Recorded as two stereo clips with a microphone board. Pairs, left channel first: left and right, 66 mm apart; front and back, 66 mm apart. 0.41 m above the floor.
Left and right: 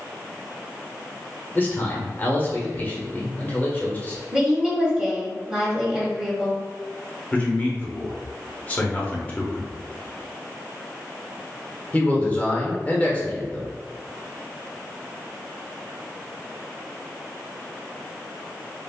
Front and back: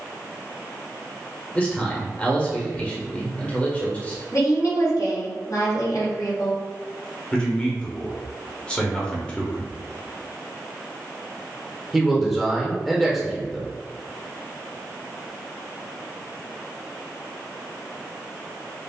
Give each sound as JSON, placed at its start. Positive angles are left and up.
{"t": 1.6, "sound": "a man speaking", "azimuth_deg": 55, "distance_m": 1.3}
{"t": 4.3, "sound": "a woman speaking", "azimuth_deg": -10, "distance_m": 1.9}
{"t": 7.3, "sound": "a man speaking", "azimuth_deg": 55, "distance_m": 1.2}
{"t": 11.9, "sound": "a man speaking", "azimuth_deg": 90, "distance_m": 1.0}